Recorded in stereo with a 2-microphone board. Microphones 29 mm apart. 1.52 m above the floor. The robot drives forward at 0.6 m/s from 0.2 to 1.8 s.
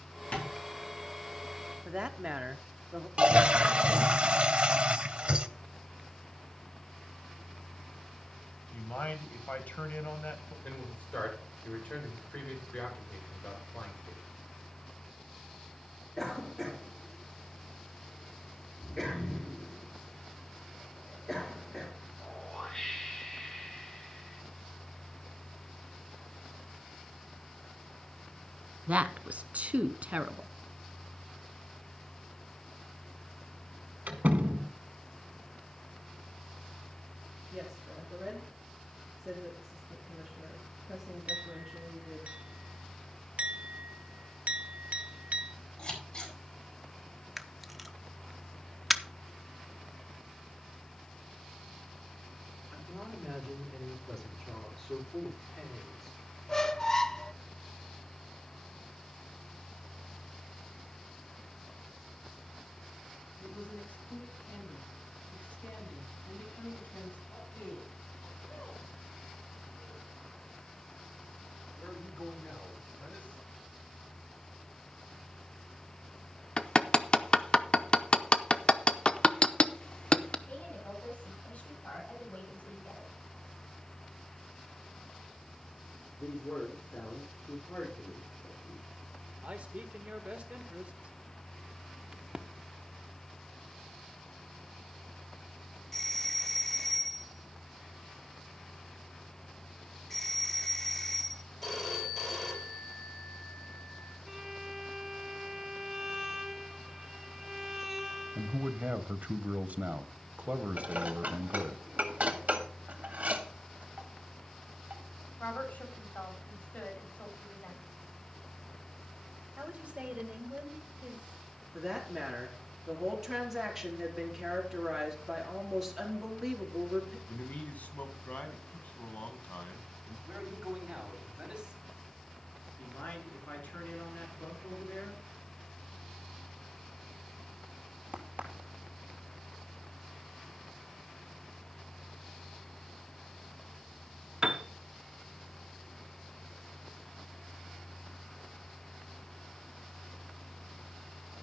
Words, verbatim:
For that matter, the whole Do you mind if I turn in on that? Then we'll start. You return to the previous preoccupation about the flying state. That was too terrible. Yes, the red said that Assistant Commissioner pressing differential needed. I cannot imagine any pleasant job so full of pangs. It was an exquisite canvas, expanding and becoming transparent. Where are you going now, Apprentice? Kay and Nickel drove some pastry car as they waited to be together. These words sound too hard to me, Trustee. I speak in your best interest. And who would have her two girls now, clever as they were and good? Robert shook himself and stood as though he resented. How would you say it in England? His... For that matter, the whole transaction had been characterized by almost unbelievable rapidity. When the meat is smoked dry, it keeps for a long time. And where are you going now, Apprentice? Do you mind if I turn in on that bunk over there?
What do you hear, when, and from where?
0.3 s tapping: 50° left (ahead or behind), 4 m
1.9 s a woman speaking: 40° right (ahead or behind), 0.9 m
3.2 s a toilet flushing: 45° right (ahead or behind), 0.6 m
8.7 s a man speaking: 75° left (ahead or behind), 1.5 m
10.6 s a man speaking: 50° left (ahead or behind), 5.5 m
16.2 s a cough: 5° left (ahead or behind), 4 m
22.2 s a whoosh: 20° left (ahead or behind), 3 m
28.9 s a woman speaking: 60° right (ahead or behind), 0.9 m
34.1 s a door slam: 80° right, 2 m
37.5 s a woman speaking: 15° right (ahead or behind), 2.5 m
41.3 s a clink: 60° right (ahead or behind), 1.1 m
45.8 s scissors: 30° left (ahead or behind), 5 m
47.4 s a camera shutter: 5° right (ahead or behind), 0.8 m
52.7 s a woman speaking: 5° left (ahead or behind), 4.5 m
56.5 s a squeak: 25° left (ahead or behind), 0.5 m
63.4 s a woman speaking: 70° left (ahead or behind), 7 m
67.3 s a man speaking: 65° left (ahead or behind), 8.5 m
71.8 s a man speaking: 85° left, 8.5 m
76.6 s hammering: 35° left (ahead or behind), 0.6 m
80.5 s a woman speaking: 55° left (ahead or behind), 9 m
86.2 s a man speaking: 80° left, 4.5 m
89.4 s a man speaking: 65° right (ahead or behind), 1.9 m
92.1 s a crack: 30° right (ahead or behind), 0.8 m
95.9 s a doorbell: 5° left (ahead or behind), 0.7 m
101.6 s a phone ringing: 5° left (ahead or behind), 5 m
104.3 s a violin: 15° right (ahead or behind), 0.9 m
108.3 s a man speaking: 75° right (ahead or behind), 0.9 m
110.8 s dishes clattering: 75° right (ahead or behind), 1.9 m
115.4 s a woman speaking: 60° left (ahead or behind), 3.5 m
119.6 s a woman speaking: 65° right (ahead or behind), 2.5 m
121.7 s a woman speaking: 15° right (ahead or behind), 3.5 m
127.3 s a man speaking: 80° left, 1.7 m
130.3 s a man speaking: 40° right (ahead or behind), 4.5 m
132.8 s a man speaking: 80° left, 4.5 m
138.1 s a crack: 75° right (ahead or behind), 2.5 m
144.4 s a piano: 30° right (ahead or behind), 0.9 m